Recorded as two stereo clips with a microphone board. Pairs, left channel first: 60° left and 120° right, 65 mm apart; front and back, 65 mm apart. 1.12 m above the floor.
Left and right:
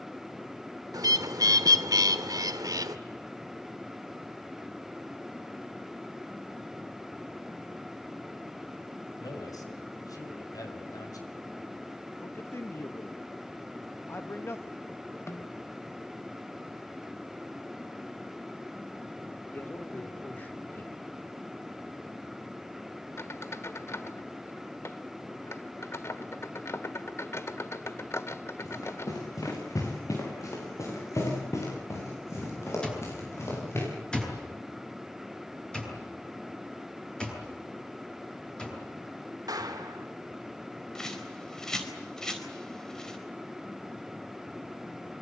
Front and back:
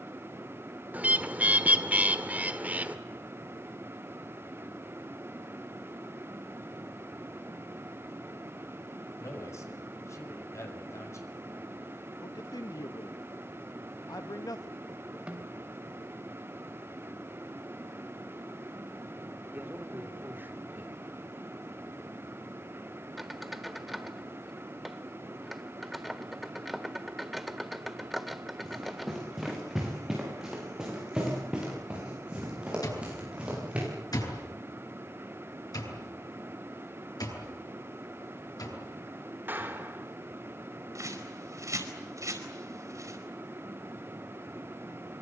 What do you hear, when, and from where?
0.9 s a bird: 115° right, 1.6 m
9.2 s a man speaking: 40° left, 6.5 m
12.2 s a man speaking: 10° left, 1.1 m
15.3 s a snare drum: 105° left, 3.5 m
19.5 s a man speaking: 120° left, 3.5 m
23.2 s a squeak: 90° left, 1.1 m
28.6 s running footsteps: 85° left, 9 m; by 33.8 s 105° left, 15.5 m
32.8 s an alarm clock: 15° right, 9 m
39.5 s a clap: 125° right, 3 m
41.0 s a bird: 140° left, 4.5 m